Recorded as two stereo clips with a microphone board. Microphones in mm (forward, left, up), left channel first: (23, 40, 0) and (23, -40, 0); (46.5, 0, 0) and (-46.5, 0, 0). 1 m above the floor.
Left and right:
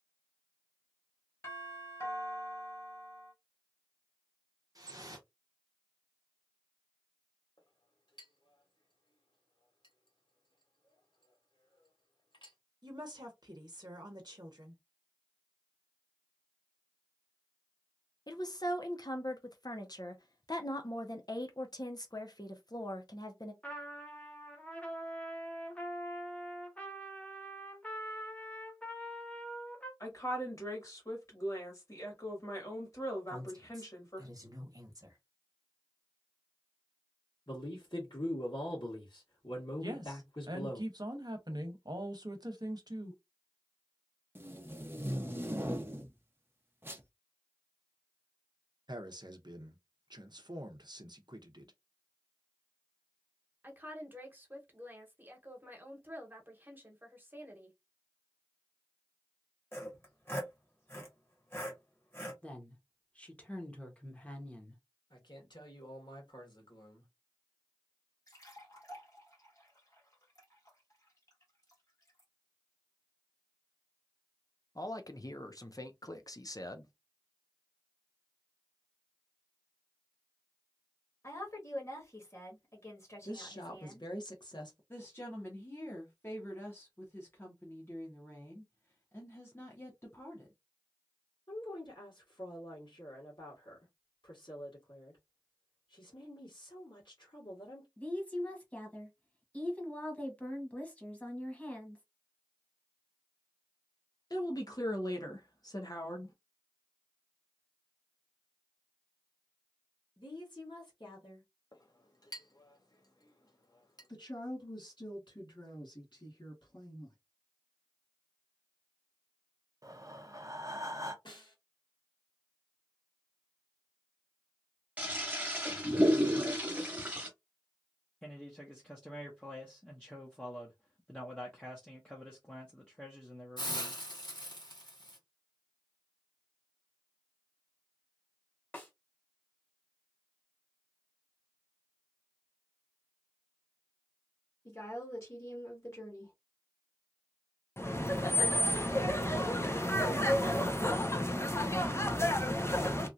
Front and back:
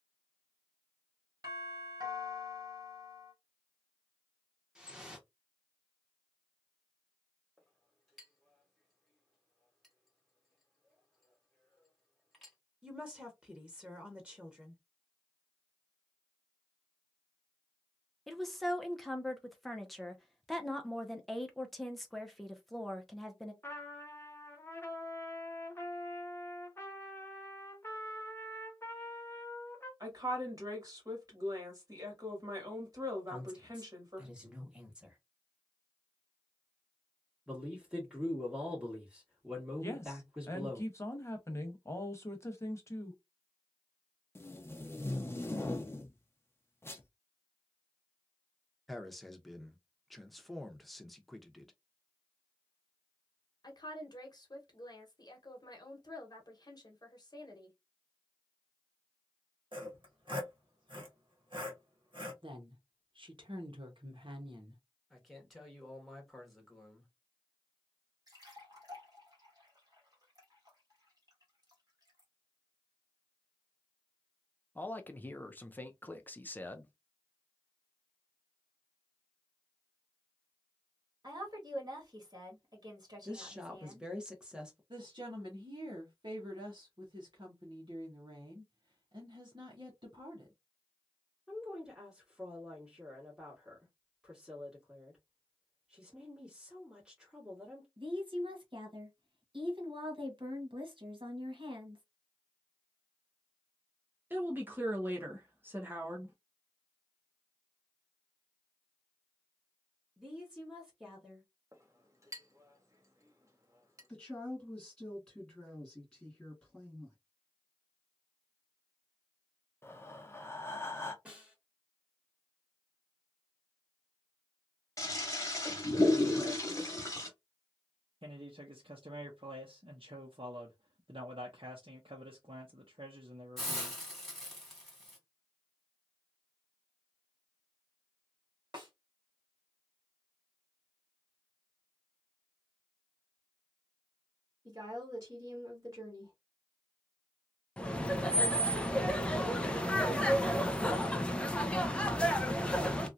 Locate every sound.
1.4 s a doorbell: 140° left, 2 m
4.8 s dripping: 100° right, 0.8 m
7.6 s a clink: 85° left, 1.5 m
12.8 s a woman speaking: 105° right, 0.9 m
18.3 s a woman speaking: 90° left, 0.7 m
23.6 s a trumpet: 30° left, 0.8 m
30.0 s a woman speaking: 135° left, 1.9 m
33.3 s a woman speaking: 105° right, 1.2 m
37.5 s a man speaking: 100° left, 1.4 m
39.8 s a woman speaking: 60° right, 0.9 m
44.4 s tape being pulled: 45° right, 0.6 m
48.9 s a man speaking: 90° right, 0.6 m
53.6 s a woman speaking: 30° right, 1.0 m
59.7 s sawing: 150° left, 1.3 m
62.4 s a woman speaking: 165° left, 1.0 m
65.1 s a man speaking: 90° left, 1.4 m
68.3 s a splash: 135° left, 1.3 m
74.8 s a man speaking: 65° left, 0.5 m
81.2 s a woman speaking: 140° left, 1.6 m
83.2 s a woman speaking: 100° left, 1.1 m
84.9 s a woman speaking: 150° left, 1.0 m
91.5 s a woman speaking: 100° left, 1.4 m
98.0 s a woman speaking: 160° left, 1.4 m
104.3 s a woman speaking: 115° left, 0.8 m
110.2 s a woman speaking: 95° left, 1.5 m
111.7 s a clink: 125° left, 0.8 m
114.1 s a woman speaking: 85° left, 2 m
119.8 s breathing: 55° right, 0.5 m
121.2 s a snare drum: 100° left, 1.6 m
125.0 s a toilet flushing: 30° right, 1.0 m
128.2 s a man speaking: 165° left, 0.7 m
133.6 s a hiss: 85° left, 1.7 m
138.7 s a snare drum: 155° left, 1.3 m
144.7 s a woman speaking: 135° left, 1.6 m
147.8 s laughter: 70° left, 0.6 m